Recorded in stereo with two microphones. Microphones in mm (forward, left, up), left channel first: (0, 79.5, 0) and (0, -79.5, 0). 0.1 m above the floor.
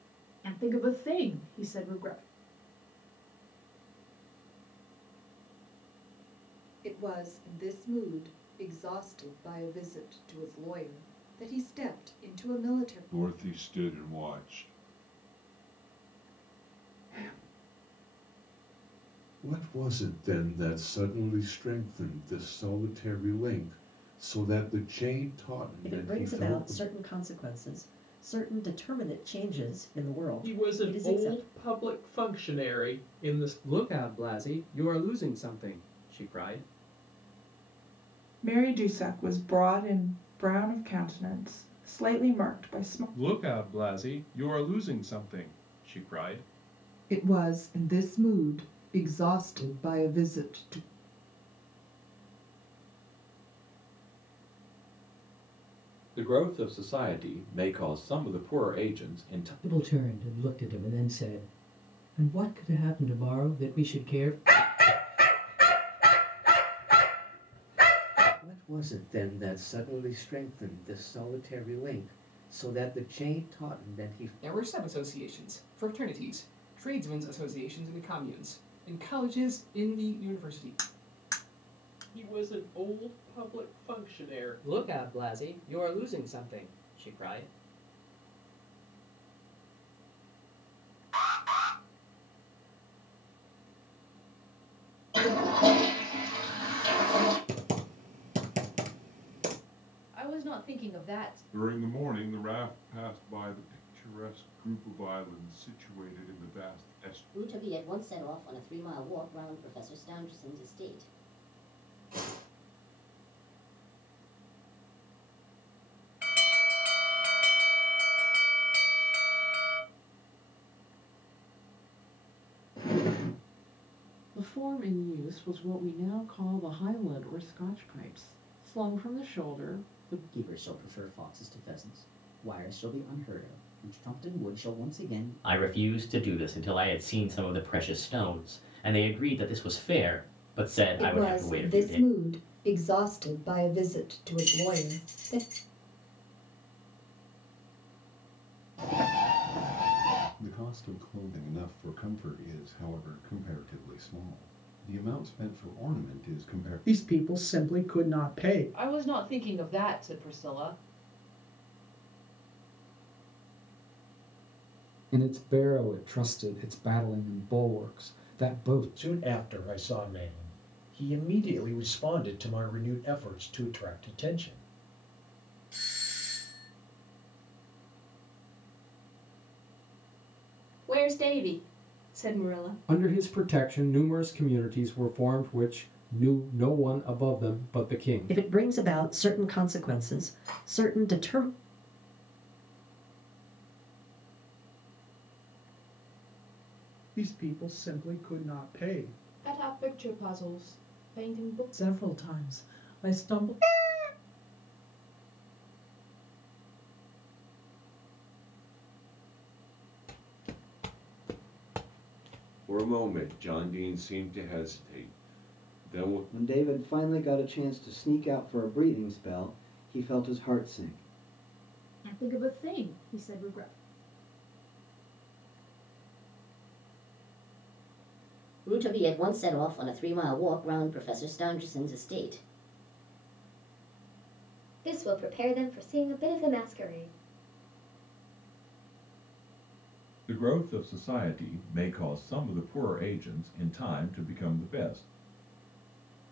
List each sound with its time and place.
0.4 s a woman speaking: 15° left (ahead or behind), 1.7 m
6.8 s a woman speaking: 5° right (ahead or behind), 1.6 m
13.1 s a man speaking: 55° right (ahead or behind), 2.0 m
17.1 s whispering: 15° right (ahead or behind), 1.6 m
19.4 s a man speaking: 20° right (ahead or behind), 2.0 m
25.8 s a man speaking: 20° left (ahead or behind), 1.1 m
30.4 s a woman speaking: 25° left (ahead or behind), 1.5 m
33.6 s a woman speaking: 20° left (ahead or behind), 1.3 m
38.4 s a woman speaking: 10° right (ahead or behind), 1.6 m
43.1 s a woman speaking: centre (ahead or behind), 1.2 m
47.1 s a woman speaking: 15° right (ahead or behind), 1.2 m
56.2 s a man speaking: 30° right (ahead or behind), 2.0 m
59.6 s a man speaking: 15° right (ahead or behind), 2 m
64.5 s a dog barking: 80° left, 1.3 m
68.4 s a man speaking: 10° right (ahead or behind), 2 m
74.4 s a man speaking: 40° right (ahead or behind), 2 m
80.8 s cutlery clinking: 20° left (ahead or behind), 0.7 m
82.1 s a woman speaking: 45° right (ahead or behind), 2 m
84.6 s a woman speaking: 40° right (ahead or behind), 1.6 m
91.1 s an alarm: centre (ahead or behind), 1.9 m
95.1 s a toilet flushing: 25° right (ahead or behind), 2 m
97.5 s typing on a keyboard: 55° right (ahead or behind), 0.9 m
100.1 s a woman speaking: 10° right (ahead or behind), 2 m
101.5 s a man speaking: 10° right (ahead or behind), 1.6 m
107.3 s a woman speaking: 20° right (ahead or behind), 2.5 m
112.1 s a whoosh: 65° right (ahead or behind), 1.5 m
116.2 s an alarm: 10° right (ahead or behind), 2 m
122.8 s a drawer: 25° left (ahead or behind), 0.8 m
124.3 s a woman speaking: 5° right (ahead or behind), 1.5 m
130.3 s a man speaking: 25° right (ahead or behind), 1.9 m
135.4 s a man speaking: 30° left (ahead or behind), 1.9 m
141.0 s a woman speaking: 40° left (ahead or behind), 1.5 m
144.4 s keys jangling: 55° right (ahead or behind), 1.8 m
148.8 s a bird: 55° right (ahead or behind), 1.6 m
150.4 s a man speaking: 30° left (ahead or behind), 2.0 m
156.9 s a woman speaking: 5° left (ahead or behind), 1.3 m
158.7 s a woman speaking: 45° right (ahead or behind), 2 m
165.1 s a man speaking: 30° right (ahead or behind), 1.2 m
169.0 s a man speaking: 30° left (ahead or behind), 1.5 m
175.7 s a doorbell: 10° right (ahead or behind), 3 m
180.9 s a woman speaking: 20° right (ahead or behind), 2.5 m
182.9 s a man speaking: 15° right (ahead or behind), 1.8 m
188.3 s a man speaking: 5° right (ahead or behind), 1.2 m
190.4 s cutlery clinking: 65° right (ahead or behind), 2 m
197.2 s a woman speaking: 10° left (ahead or behind), 1.2 m
199.4 s a woman speaking: 5° right (ahead or behind), 2.5 m
201.7 s a woman speaking: 15° left (ahead or behind), 1.2 m
203.6 s a cat meowing: 50° right (ahead or behind), 0.5 m
210.1 s footsteps: 65° left (ahead or behind), 1.0 m; by 213.4 s 65° right (ahead or behind), 1.2 m
212.7 s a man speaking: 20° right (ahead or behind), 1.4 m
216.3 s a man speaking: 35° left (ahead or behind), 1.4 m
222.0 s a woman speaking: 25° left (ahead or behind), 1.1 m
228.7 s a woman speaking: 10° left (ahead or behind), 1.7 m
234.8 s a woman speaking: 50° right (ahead or behind), 2 m
240.3 s a man speaking: 15° left (ahead or behind), 1.9 m